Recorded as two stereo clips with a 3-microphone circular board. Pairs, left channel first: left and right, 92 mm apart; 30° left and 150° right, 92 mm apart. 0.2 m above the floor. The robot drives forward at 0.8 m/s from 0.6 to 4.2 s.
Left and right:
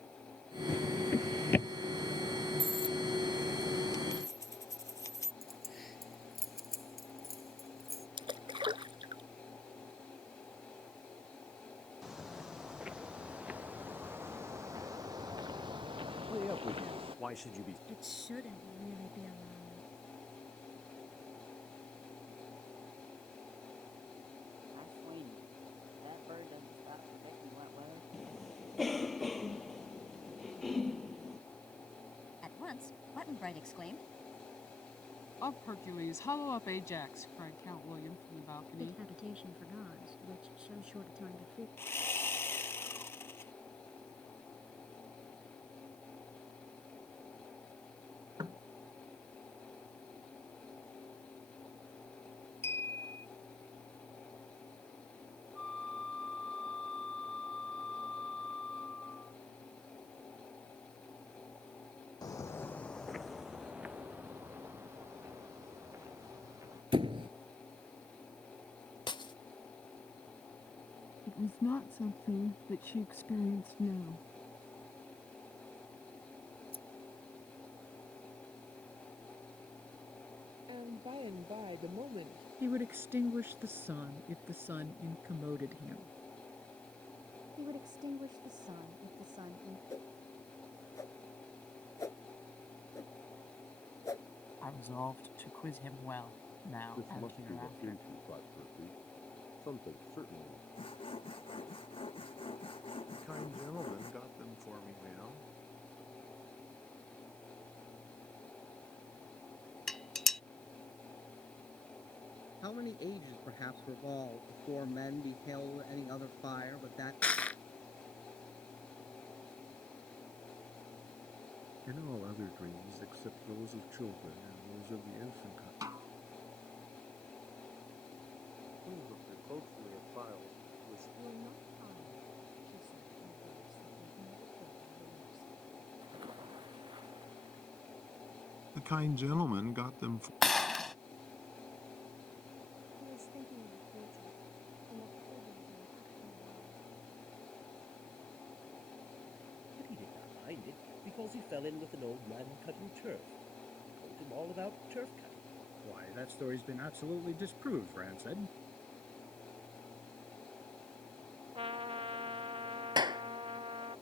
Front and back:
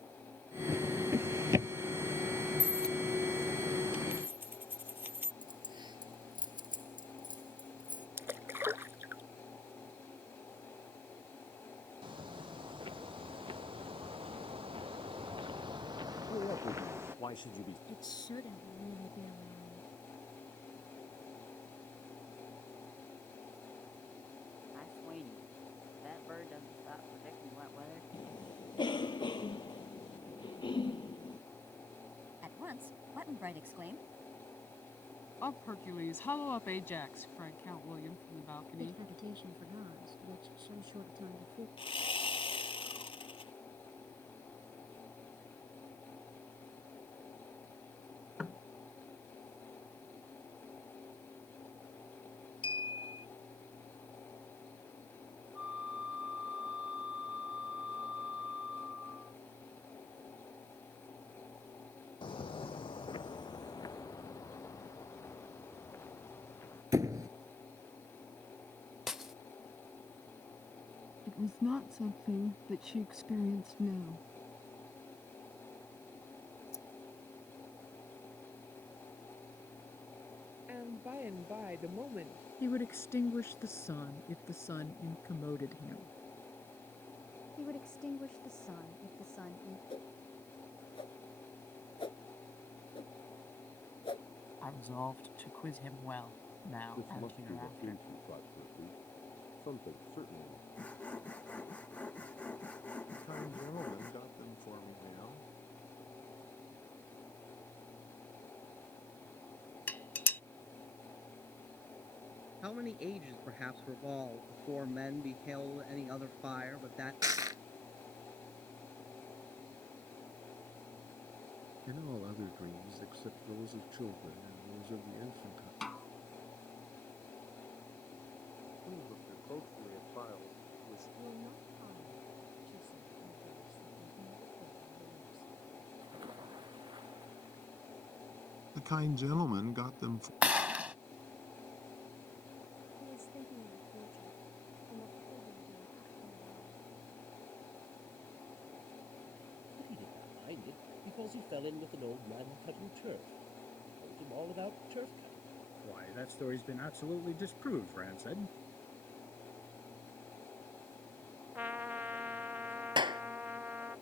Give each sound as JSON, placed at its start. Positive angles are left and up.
{"t": 0.7, "sound": "a drawer", "azimuth_deg": 145}
{"t": 2.6, "sound": "a dropped coin", "azimuth_deg": 100}
{"t": 5.4, "sound": "keys jangling", "azimuth_deg": 180}
{"t": 8.2, "sound": "a splash", "azimuth_deg": -90}
{"t": 12.0, "sound": "footsteps", "azimuth_deg": -175}
{"t": 16.3, "sound": "a man speaking", "azimuth_deg": 0}
{"t": 17.9, "sound": "a woman speaking", "azimuth_deg": -5}
{"t": 24.7, "sound": "a man speaking", "azimuth_deg": -65}
{"t": 28.1, "sound": "a cough", "azimuth_deg": 0}
{"t": 32.4, "sound": "a woman speaking", "azimuth_deg": 165}
{"t": 35.4, "sound": "a woman speaking", "azimuth_deg": 75}
{"t": 38.8, "sound": "a woman speaking", "azimuth_deg": -170}
{"t": 41.8, "sound": "sawing", "azimuth_deg": 25}
{"t": 48.4, "sound": "knocking", "azimuth_deg": -60}
{"t": 52.6, "sound": "a clink", "azimuth_deg": 25}
{"t": 55.5, "sound": "a flute", "azimuth_deg": 155}
{"t": 62.2, "sound": "footsteps", "azimuth_deg": 45}
{"t": 66.9, "sound": "a squeak", "azimuth_deg": -100}
{"t": 69.1, "sound": "breaking glass", "azimuth_deg": 125}
{"t": 71.3, "sound": "a woman speaking", "azimuth_deg": 130}
{"t": 76.5, "sound": "scissors", "azimuth_deg": 85}
{"t": 80.7, "sound": "a woman speaking", "azimuth_deg": -80}
{"t": 82.6, "sound": "a woman speaking", "azimuth_deg": -30}
{"t": 87.6, "sound": "a woman speaking", "azimuth_deg": -55}
{"t": 89.9, "sound": "a whoosh", "azimuth_deg": 40}
{"t": 94.6, "sound": "a woman speaking", "azimuth_deg": 70}
{"t": 97.0, "sound": "a man speaking", "azimuth_deg": 40}
{"t": 100.8, "sound": "sawing", "azimuth_deg": 105}
{"t": 103.1, "sound": "a man speaking", "azimuth_deg": 0}
{"t": 109.9, "sound": "dishes clattering", "azimuth_deg": 5}
{"t": 112.6, "sound": "a man speaking", "azimuth_deg": 130}
{"t": 117.2, "sound": "crushing", "azimuth_deg": 165}
{"t": 121.9, "sound": "a man speaking", "azimuth_deg": -145}
{"t": 125.8, "sound": "a snare drum", "azimuth_deg": -60}
{"t": 128.7, "sound": "a man speaking", "azimuth_deg": -30}
{"t": 131.2, "sound": "a woman speaking", "azimuth_deg": -130}
{"t": 136.0, "sound": "a splash", "azimuth_deg": -120}
{"t": 138.8, "sound": "a man speaking", "azimuth_deg": -145}
{"t": 140.4, "sound": "a gunshot", "azimuth_deg": 170}
{"t": 143.0, "sound": "a woman speaking", "azimuth_deg": -35}
{"t": 149.8, "sound": "a man speaking", "azimuth_deg": -155}
{"t": 155.8, "sound": "a man speaking", "azimuth_deg": -30}
{"t": 161.6, "sound": "a trumpet", "azimuth_deg": -80}
{"t": 163.0, "sound": "a clap", "azimuth_deg": -125}